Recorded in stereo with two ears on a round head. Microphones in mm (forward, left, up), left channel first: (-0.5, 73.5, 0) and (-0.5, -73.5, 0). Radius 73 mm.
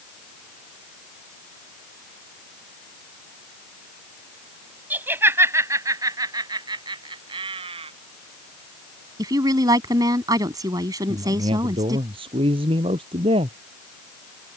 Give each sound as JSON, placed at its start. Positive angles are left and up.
{"t": 4.9, "sound": "laughter", "side_deg": -10}
{"t": 9.2, "sound": "a woman speaking", "side_deg": -25}
{"t": 11.1, "sound": "a man speaking", "side_deg": -35}